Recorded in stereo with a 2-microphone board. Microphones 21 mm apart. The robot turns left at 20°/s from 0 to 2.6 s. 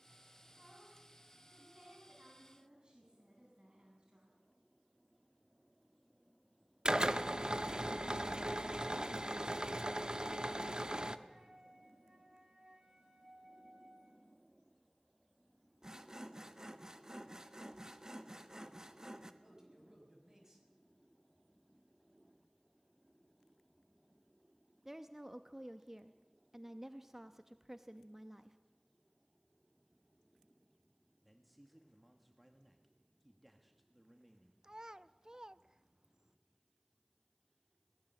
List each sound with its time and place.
0.6 s a woman speaking: 5° right, 6 m; by 4.4 s 45° right, 6 m
6.8 s a drill: 45° right (ahead or behind), 0.9 m
11.3 s a flute: 30° right (ahead or behind), 3.5 m
15.8 s sawing: 30° right (ahead or behind), 1.2 m
19.4 s a man speaking: 20° right (ahead or behind), 5.5 m
24.9 s a woman speaking: 20° right (ahead or behind), 0.8 m
31.2 s a man speaking: 5° right (ahead or behind), 1.5 m
34.6 s a child speaking: 30° right (ahead or behind), 0.6 m